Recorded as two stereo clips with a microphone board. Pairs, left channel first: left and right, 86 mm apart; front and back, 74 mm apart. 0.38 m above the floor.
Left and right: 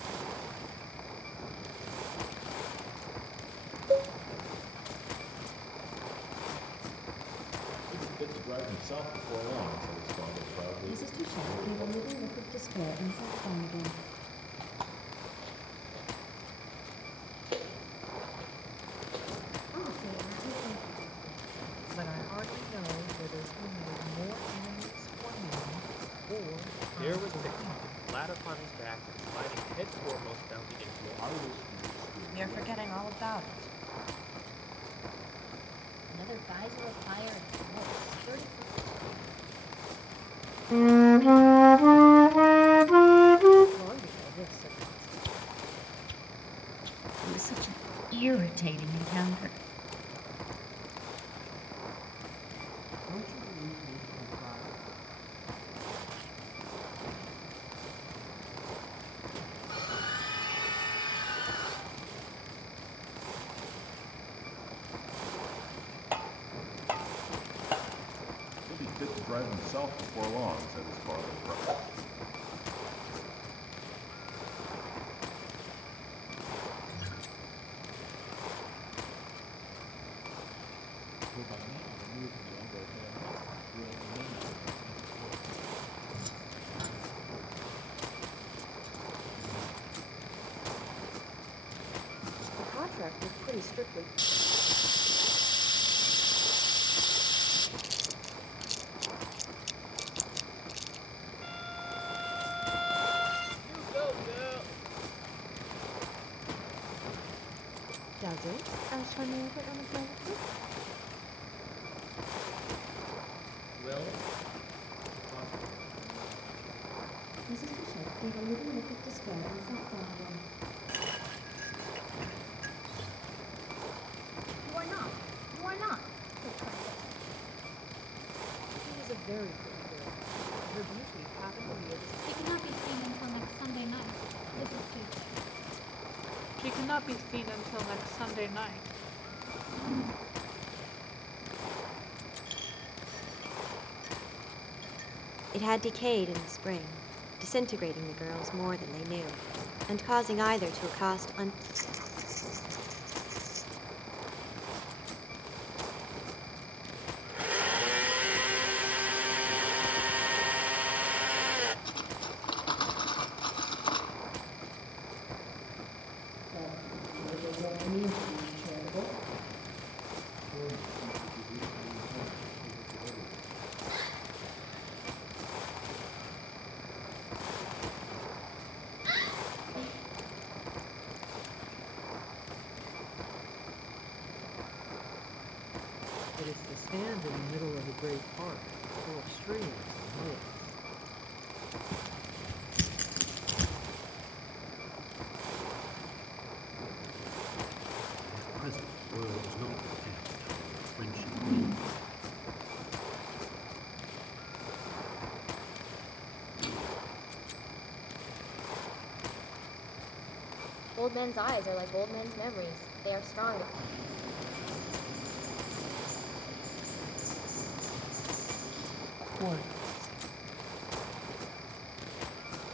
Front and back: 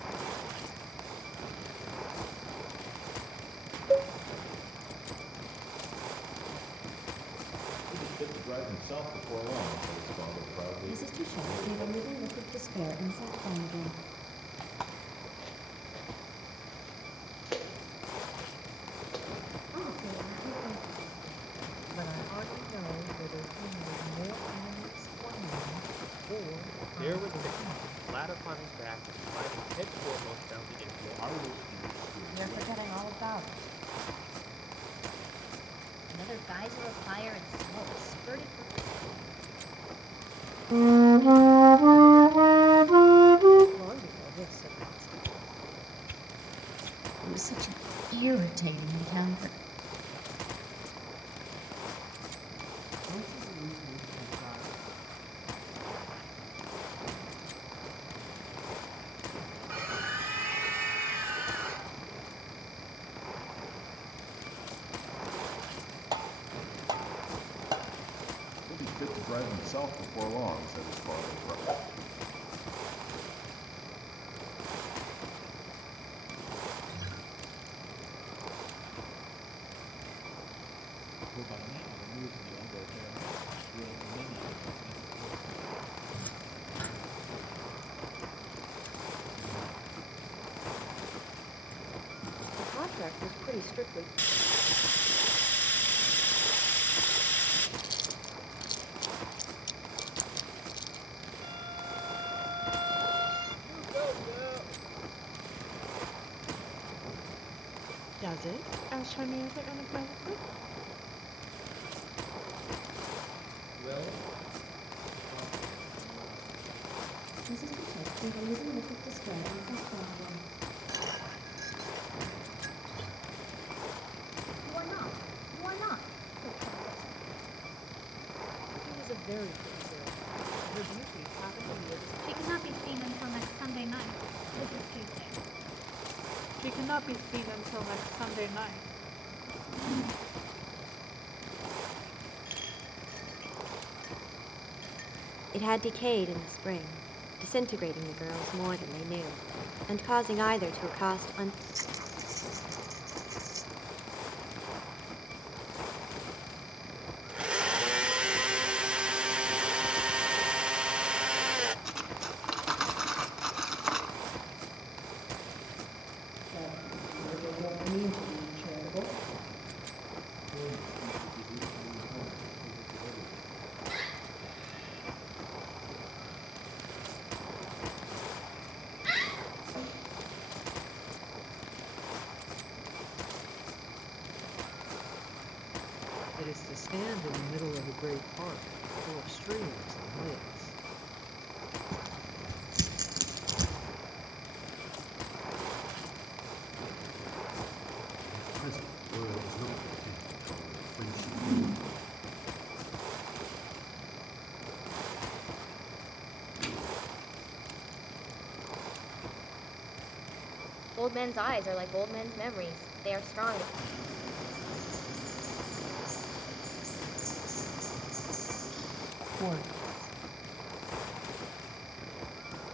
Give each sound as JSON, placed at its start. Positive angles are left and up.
{"t": 3.9, "sound": "a cowbell", "azimuth_deg": -100, "distance_m": 0.9}
{"t": 7.9, "sound": "a man speaking", "azimuth_deg": -115, "distance_m": 8.5}
{"t": 10.9, "sound": "a woman speaking", "azimuth_deg": 130, "distance_m": 7.0}
{"t": 14.6, "sound": "footsteps", "azimuth_deg": -100, "distance_m": 4.0}
{"t": 19.7, "sound": "a woman speaking", "azimuth_deg": 145, "distance_m": 6.0}
{"t": 21.9, "sound": "a woman speaking", "azimuth_deg": 10, "distance_m": 1.5}
{"t": 27.0, "sound": "a man speaking", "azimuth_deg": 160, "distance_m": 1.1}
{"t": 31.0, "sound": "a man speaking", "azimuth_deg": -130, "distance_m": 3.5}
{"t": 32.3, "sound": "a woman speaking", "azimuth_deg": 175, "distance_m": 3.0}
{"t": 36.1, "sound": "a woman speaking", "azimuth_deg": -85, "distance_m": 1.9}
{"t": 38.8, "sound": "hammering", "azimuth_deg": -80, "distance_m": 9.0}
{"t": 40.7, "sound": "a flute", "azimuth_deg": -175, "distance_m": 0.5}
{"t": 43.8, "sound": "a woman speaking", "azimuth_deg": 145, "distance_m": 1.8}
{"t": 45.2, "sound": "a whoosh", "azimuth_deg": -120, "distance_m": 0.7}
{"t": 47.2, "sound": "a woman speaking", "azimuth_deg": 155, "distance_m": 2.5}
{"t": 53.1, "sound": "a man speaking", "azimuth_deg": -150, "distance_m": 3.0}
{"t": 59.7, "sound": "a scream", "azimuth_deg": 125, "distance_m": 6.5}
{"t": 66.1, "sound": "tapping", "azimuth_deg": -155, "distance_m": 2.0}
{"t": 68.7, "sound": "a man speaking", "azimuth_deg": -30, "distance_m": 3.0}
{"t": 71.7, "sound": "a whoosh", "azimuth_deg": -55, "distance_m": 1.9}
{"t": 76.9, "sound": "a guitar", "azimuth_deg": 145, "distance_m": 1.1}
{"t": 81.3, "sound": "a man speaking", "azimuth_deg": -85, "distance_m": 6.0}
{"t": 86.0, "sound": "a cupboard door", "azimuth_deg": -65, "distance_m": 1.9}
{"t": 92.6, "sound": "a woman speaking", "azimuth_deg": -60, "distance_m": 1.5}
{"t": 94.2, "sound": "frying", "azimuth_deg": 65, "distance_m": 2.0}
{"t": 97.8, "sound": "chewing", "azimuth_deg": 0, "distance_m": 0.7}
{"t": 101.4, "sound": "a violin", "azimuth_deg": 180, "distance_m": 0.6}
{"t": 103.7, "sound": "a child speaking", "azimuth_deg": 175, "distance_m": 0.9}
{"t": 108.2, "sound": "a woman speaking", "azimuth_deg": -85, "distance_m": 1.0}
{"t": 113.8, "sound": "a man speaking", "azimuth_deg": -170, "distance_m": 6.0}
{"t": 117.5, "sound": "a woman speaking", "azimuth_deg": -135, "distance_m": 7.5}
{"t": 120.9, "sound": "a clink", "azimuth_deg": -155, "distance_m": 1.5}
{"t": 122.9, "sound": "a guitar", "azimuth_deg": -85, "distance_m": 4.0}
{"t": 124.7, "sound": "a woman speaking", "azimuth_deg": -25, "distance_m": 2.0}
{"t": 128.9, "sound": "a woman speaking", "azimuth_deg": -45, "distance_m": 1.2}
{"t": 132.2, "sound": "a woman speaking", "azimuth_deg": 110, "distance_m": 4.0}
{"t": 136.6, "sound": "a woman speaking", "azimuth_deg": 175, "distance_m": 1.3}
{"t": 139.4, "sound": "a whoosh", "azimuth_deg": -45, "distance_m": 0.6}
{"t": 142.4, "sound": "a clink", "azimuth_deg": -120, "distance_m": 6.0}
{"t": 145.5, "sound": "a woman speaking", "azimuth_deg": 15, "distance_m": 0.9}
{"t": 151.6, "sound": "scissors", "azimuth_deg": -145, "distance_m": 0.9}
{"t": 157.3, "sound": "a blender", "azimuth_deg": -130, "distance_m": 0.5}
{"t": 161.8, "sound": "cutlery clinking", "azimuth_deg": 95, "distance_m": 2.0}
{"t": 166.5, "sound": "a woman speaking", "azimuth_deg": -105, "distance_m": 9.0}
{"t": 170.4, "sound": "a man speaking", "azimuth_deg": -125, "distance_m": 4.5}
{"t": 173.9, "sound": "a bird", "azimuth_deg": -95, "distance_m": 1.9}
{"t": 179.8, "sound": "a snare drum", "azimuth_deg": -125, "distance_m": 8.0}
{"t": 186.4, "sound": "a woman speaking", "azimuth_deg": -90, "distance_m": 1.0}
{"t": 191.9, "sound": "tearing paper", "azimuth_deg": 160, "distance_m": 4.5}
{"t": 198.2, "sound": "a man speaking", "azimuth_deg": -45, "distance_m": 4.0}
{"t": 201.0, "sound": "a whoosh", "azimuth_deg": 160, "distance_m": 4.5}
{"t": 206.6, "sound": "a microwave", "azimuth_deg": 90, "distance_m": 3.5}
{"t": 211.0, "sound": "a woman speaking", "azimuth_deg": 75, "distance_m": 1.5}
{"t": 213.7, "sound": "a bird", "azimuth_deg": -85, "distance_m": 6.0}
{"t": 219.2, "sound": "a woman speaking", "azimuth_deg": -130, "distance_m": 1.6}